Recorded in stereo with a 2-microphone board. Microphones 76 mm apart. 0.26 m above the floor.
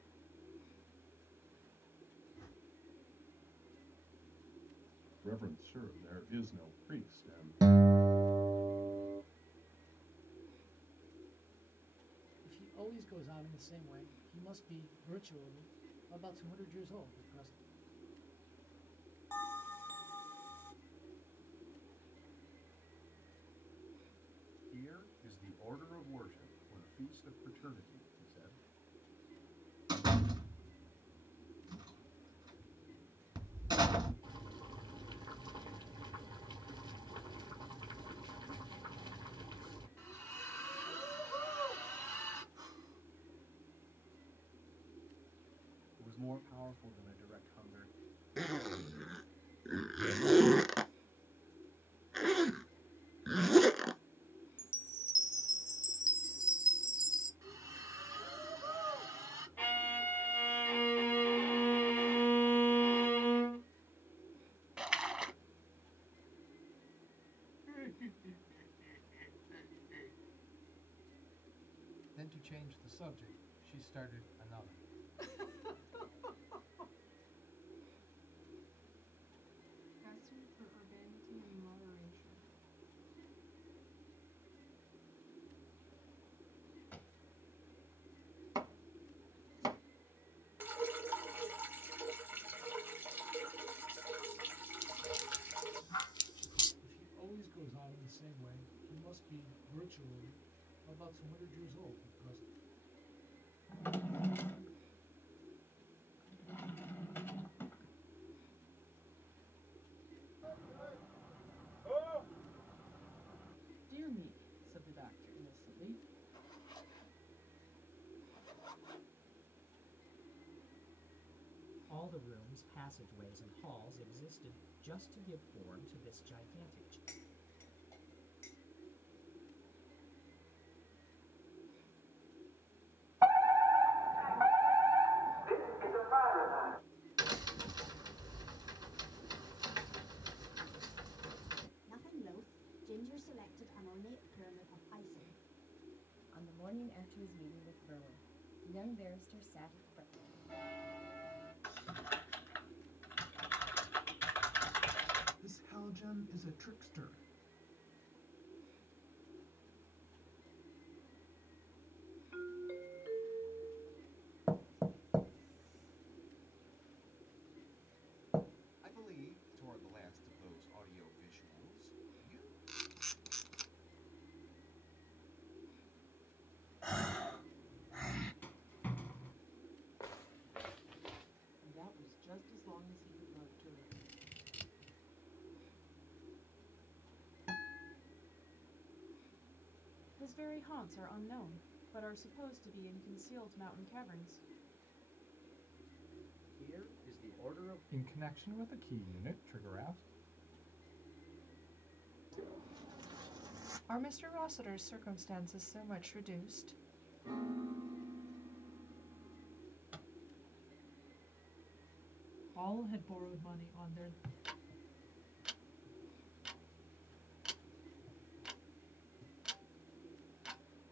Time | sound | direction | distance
2.3 | a whoosh | 40° left (ahead or behind) | 2.0 m
5.2 | a man speaking | 35° right (ahead or behind) | 1.7 m
7.6 | a guitar | 55° right (ahead or behind) | 0.7 m
12.4 | a man speaking | centre (ahead or behind) | 1.1 m
19.3 | a bell | 30° left (ahead or behind) | 0.6 m
24.7 | a man speaking | 20° left (ahead or behind) | 1.6 m
29.9 | a door slam | 65° right (ahead or behind) | 2 m
34.2 | boiling | 80° right | 1.9 m
40.0 | a splash | 30° left (ahead or behind) | 1.9 m
42.5 | breathing | 55° right (ahead or behind) | 2.5 m
46.0 | a man speaking | 25° right (ahead or behind) | 1.3 m
48.4 | a zipper | centre (ahead or behind) | 0.5 m
54.6 | a chime | 10° right (ahead or behind) | 1.1 m
57.4 | a splash | 40° right (ahead or behind) | 1.9 m
59.6 | a violin | 25° left (ahead or behind) | 1.0 m
64.8 | a splash | 10° right (ahead or behind) | 0.7 m
67.7 | laughter | 15° left (ahead or behind) | 1.8 m
72.2 | a man speaking | 10° right (ahead or behind) | 1.4 m
75.2 | a giggle | 45° left (ahead or behind) | 1.3 m
80.0 | a woman speaking | 40° right (ahead or behind) | 2 m
86.9 | a pop | 20° left (ahead or behind) | 0.7 m
88.5 | chopping | 60° right (ahead or behind) | 1.3 m
90.6 | dripping | 25° right (ahead or behind) | 0.5 m
94.8 | a rattle | 65° left (ahead or behind) | 0.6 m
96.8 | a man speaking | 30° right (ahead or behind) | 2.5 m
103.7 | a drawer | 30° left (ahead or behind) | 0.6 m
110.4 | a shout | centre (ahead or behind) | 1.0 m
113.9 | a woman speaking | 35° right (ahead or behind) | 1.6 m
116.3 | a zipper | 60° left (ahead or behind) | 1.8 m
121.9 | a man speaking | 25° left (ahead or behind) | 2 m
127.1 | cutlery clinking | 35° left (ahead or behind) | 0.9 m
133.2 | a fire alarm | 35° right (ahead or behind) | 3 m
137.2 | a crack | 60° right (ahead or behind) | 1.8 m
141.9 | a woman speaking | 50° left (ahead or behind) | 1.8 m
146.3 | a woman speaking | 20° left (ahead or behind) | 1.4 m
150.1 | a bell | 10° left (ahead or behind) | 1.4 m
151.6 | typing on a keyboard | 30° left (ahead or behind) | 1.1 m
155.4 | a woman speaking | 40° right (ahead or behind) | 1.6 m
162.3 | a doorbell | 30° right (ahead or behind) | 1.7 m
164.5 | knocking | 5° right (ahead or behind) | 0.7 m
168.8 | a man speaking | centre (ahead or behind) | 1.5 m
172.7 | a camera shutter | 5° left (ahead or behind) | 0.6 m
176.8 | a gasp | 15° left (ahead or behind) | 2 m
178.4 | a rattle | 25° left (ahead or behind) | 0.5 m
180.0 | footsteps | 45° left (ahead or behind) | 0.8 m
181.6 | a woman speaking | 20° right (ahead or behind) | 1.7 m
183.9 | scissors | 20° left (ahead or behind) | 0.7 m
187.5 | a guitar | 25° right (ahead or behind) | 1.5 m
190.2 | a woman speaking | 35° left (ahead or behind) | 1.1 m
196.6 | a man speaking | 15° right (ahead or behind) | 1.7 m
197.9 | a man speaking | 35° right (ahead or behind) | 1.2 m
202.3 | footsteps | 80° right | 1.8 m
203.9 | a woman speaking | 15° right (ahead or behind) | 1.0 m
207.2 | a piano | 60° right (ahead or behind) | 1.4 m
209.9 | a microwave | 20° right (ahead or behind) | 0.8 m
212.6 | a woman speaking | 25° left (ahead or behind) | 2.5 m
214.2 | ticking | 10° right (ahead or behind) | 0.8 m